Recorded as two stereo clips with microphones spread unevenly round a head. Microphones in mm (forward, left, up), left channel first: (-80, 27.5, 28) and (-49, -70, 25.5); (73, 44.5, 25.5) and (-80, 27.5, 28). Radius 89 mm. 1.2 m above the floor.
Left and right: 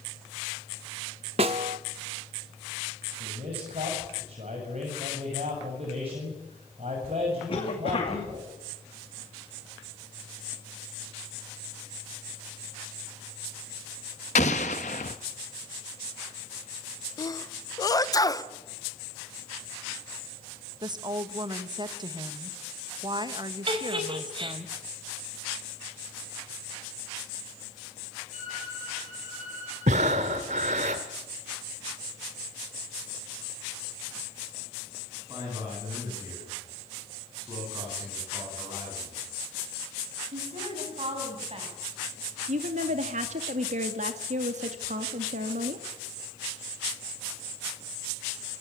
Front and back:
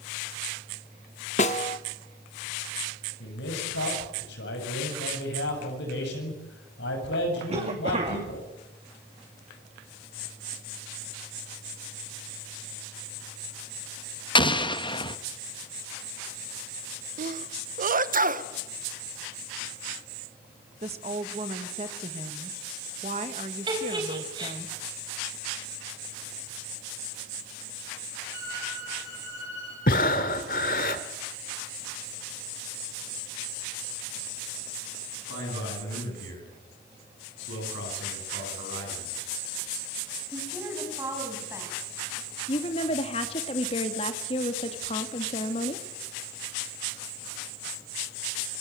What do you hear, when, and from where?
1.4 s a snare drum: 40° right, 1.0 m
3.2 s a man speaking: 20° right, 7.5 m
7.5 s a cough: 140° left, 2.5 m
14.3 s an explosion: 65° left, 0.9 m
17.2 s a sneeze: 160° left, 1.2 m
20.8 s a woman speaking: 120° right, 1.5 m
23.7 s a giggle: 105° right, 3.5 m
28.3 s a violin: 25° right, 8 m
29.9 s breathing: 40° right, 1.6 m
35.3 s a man speaking: straight ahead, 9 m
40.3 s a woman speaking: 95° right, 7.5 m
42.5 s a woman speaking: 55° right, 1.9 m